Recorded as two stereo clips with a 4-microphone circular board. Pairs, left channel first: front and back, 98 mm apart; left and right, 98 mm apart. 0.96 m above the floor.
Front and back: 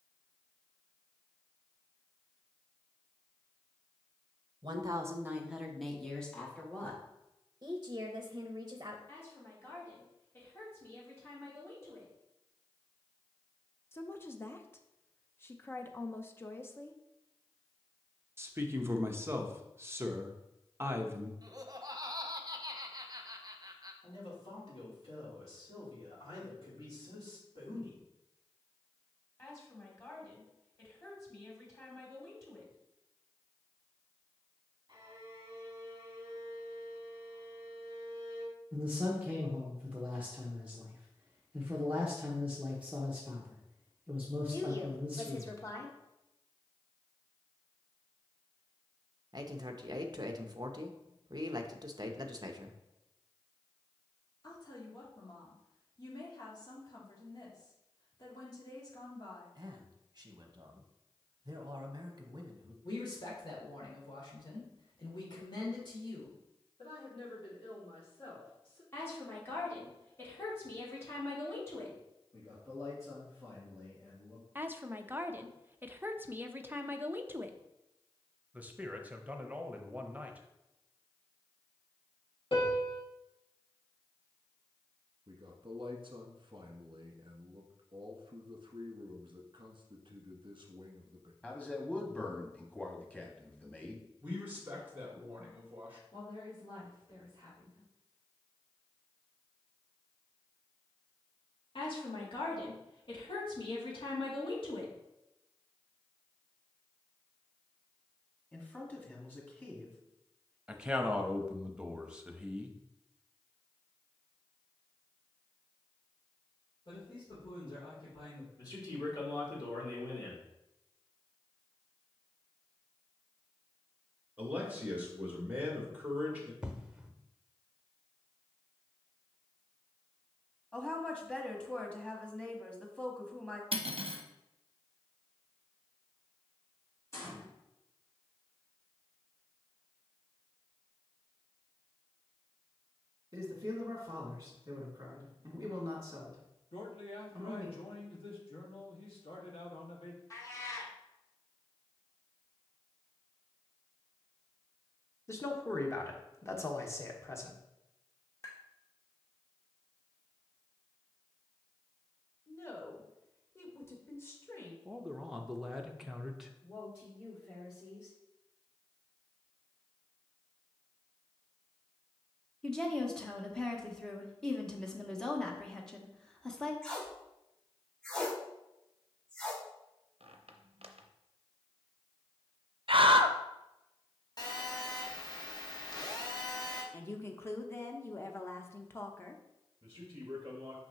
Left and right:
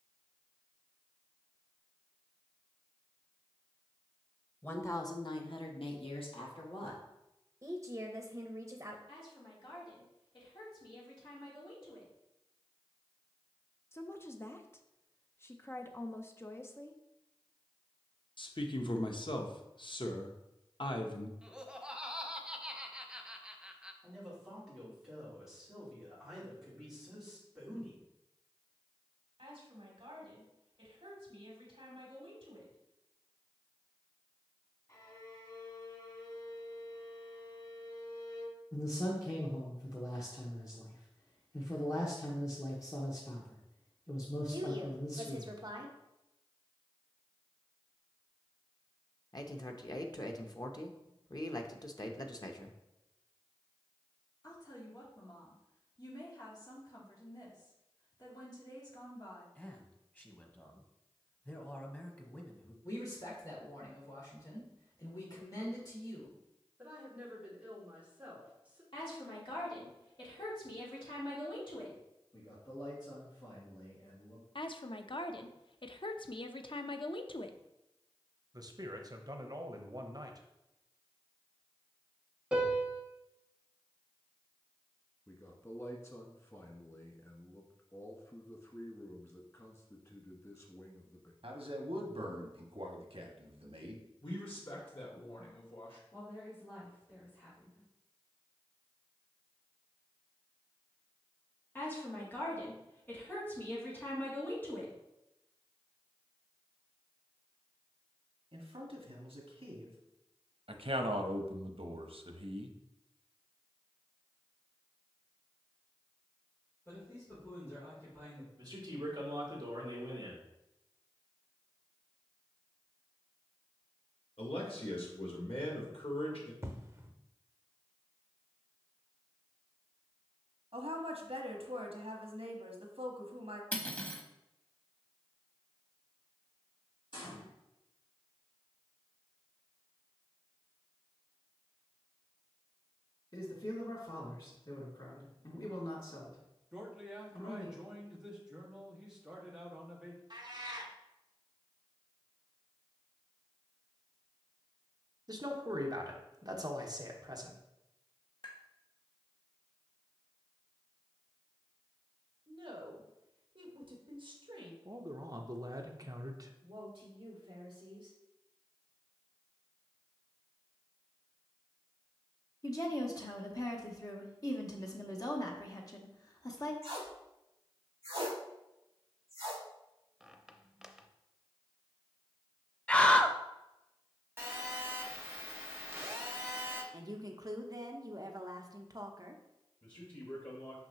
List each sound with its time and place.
4.6 s a woman speaking: 160° left, 0.8 m; by 7.0 s 70° left, 1.9 m
7.6 s a woman speaking: 135° right, 0.6 m
9.1 s a woman speaking: 65° left, 3 m
13.9 s a woman speaking: 45° left, 0.6 m
18.4 s a man speaking: 115° left, 0.7 m
21.4 s laughter: 165° right, 0.8 m
24.0 s a man speaking: 5° right, 3 m
29.4 s a woman speaking: 60° right, 2.5 m
34.9 s a violin: 135° left, 1.5 m
38.7 s a man speaking: 110° left, 1.0 m
44.5 s a woman speaking: 50° right, 1.1 m
49.3 s a man speaking: 135° left, 0.6 m
54.4 s a woman speaking: 45° left, 2.0 m
59.5 s a man speaking: 155° left, 1.0 m
62.8 s a man speaking: 40° left, 2.5 m
66.8 s a woman speaking: 15° right, 2.5 m
68.9 s a woman speaking: 65° left, 2.5 m
72.3 s a man speaking: 50° left, 1.8 m
74.5 s a woman speaking: 110° left, 0.6 m
78.5 s a man speaking: 110° right, 0.7 m
82.5 s a piano: 15° right, 1.6 m
85.3 s a man speaking: 150° left, 1.2 m
91.4 s a man speaking: 75° right, 1.4 m
94.2 s a man speaking: 110° left, 2 m
96.1 s a woman speaking: 35° left, 3 m
101.8 s a woman speaking: 20° left, 2 m
108.5 s a man speaking: 70° right, 1.7 m
110.7 s a man speaking: 100° right, 0.7 m
116.8 s a man speaking: 30° left, 3 m
118.6 s a man speaking: 45° right, 2 m
124.4 s a man speaking: 105° left, 1.8 m
126.6 s an explosion: 115° right, 0.7 m
130.7 s a woman speaking: 80° right, 1.2 m
133.7 s cutlery clinking: 165° left, 0.7 m
137.1 s a gunshot: 60° left, 2.5 m
143.3 s a man speaking: 125° left, 2.5 m
146.7 s a man speaking: 5° right, 1.6 m
150.3 s a cat meowing: 50° right, 1.2 m
155.3 s a man speaking: 55° right, 1.0 m
158.4 s tapping: 55° left, 1.0 m
162.5 s a woman speaking: 60° right, 1.3 m
164.8 s a man speaking: 95° right, 0.5 m
166.6 s a woman speaking: 50° right, 1.9 m
172.6 s a woman speaking: 80° left, 1.0 m
176.8 s tape being pulled: 75° right, 2 m
180.2 s a squeak: 175° right, 0.5 m
182.9 s a scream: 165° left, 0.6 m
184.4 s a phone buzzing: 30° right, 1.1 m
186.9 s a woman speaking: 55° right, 0.7 m
189.8 s a man speaking: 120° left, 1.3 m